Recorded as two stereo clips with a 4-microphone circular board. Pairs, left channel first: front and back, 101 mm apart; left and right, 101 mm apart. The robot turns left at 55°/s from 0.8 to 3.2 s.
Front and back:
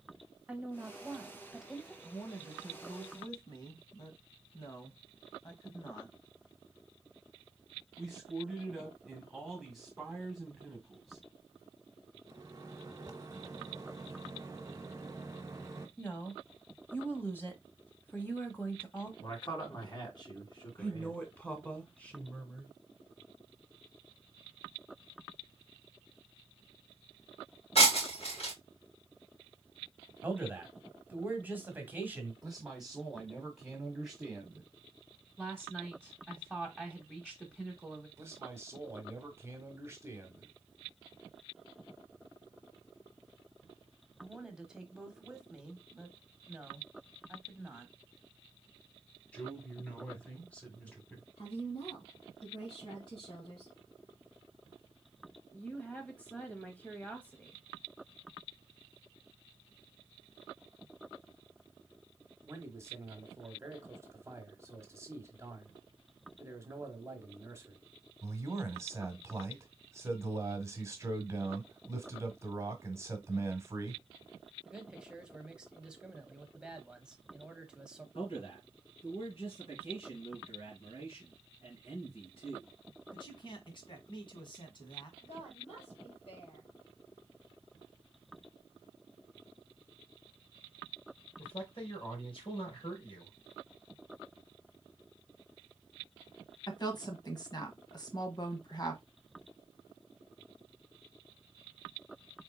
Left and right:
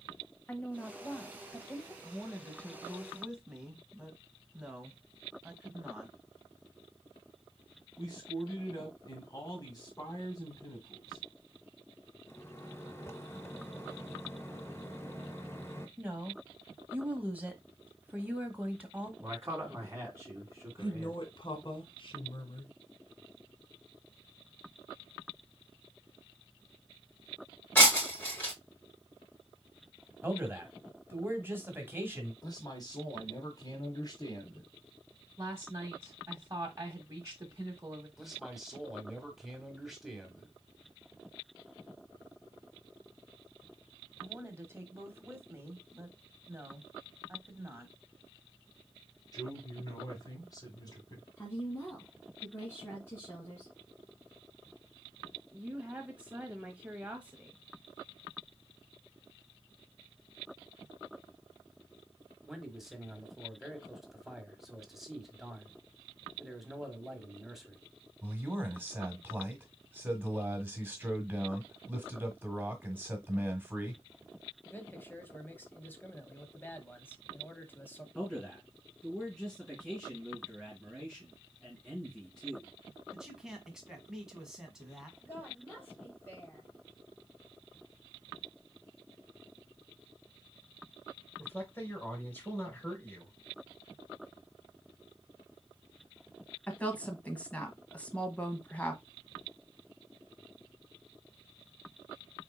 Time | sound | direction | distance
0.5 | a woman speaking | 135° left | 1.0 m
2.0 | a woman speaking | 55° left | 1.2 m
8.0 | a man speaking | 95° left | 1.9 m
12.3 | a microwave | 140° left | 1.0 m
16.0 | a woman speaking | 40° right | 1.2 m
19.2 | a man speaking | 30° right | 2.5 m
20.8 | a woman speaking | 75° left | 1.8 m
27.8 | breaking glass | 20° left | 3.5 m
30.2 | a man speaking | 130° right | 1.6 m
32.4 | a man speaking | 100° left | 1.2 m
35.4 | a woman speaking | 80° right | 1.3 m
38.2 | a man speaking | 170° right | 1.5 m
44.2 | a woman speaking | 105° right | 1.2 m
49.3 | a man speaking | 70° left | 1.8 m
51.4 | a woman speaking | 25° left | 2.0 m
55.5 | a woman speaking | 40° right | 1.0 m
62.5 | a man speaking | 175° right | 1.3 m
68.2 | a man speaking | 145° right | 1.5 m
74.7 | a man speaking | 115° left | 1.0 m
78.2 | a man speaking | 10° left | 2.5 m
83.1 | a man speaking | 5° right | 1.8 m
85.2 | a woman speaking | 20° left | 3.5 m
91.4 | a man speaking | 20° left | 4 m
96.7 | a woman speaking | 20° left | 1.3 m